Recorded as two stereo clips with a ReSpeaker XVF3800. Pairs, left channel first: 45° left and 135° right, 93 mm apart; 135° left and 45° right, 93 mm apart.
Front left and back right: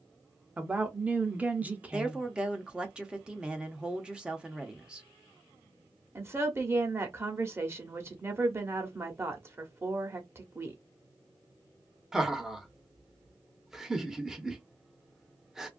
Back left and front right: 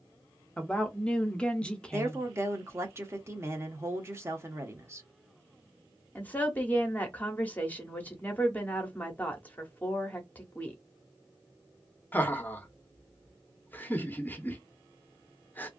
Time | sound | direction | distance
0.6 | a woman speaking | 170° right | 0.7 m
1.9 | a woman speaking | 65° right | 0.7 m
6.2 | a woman speaking | 170° right | 0.9 m
12.1 | laughter | 150° left | 0.6 m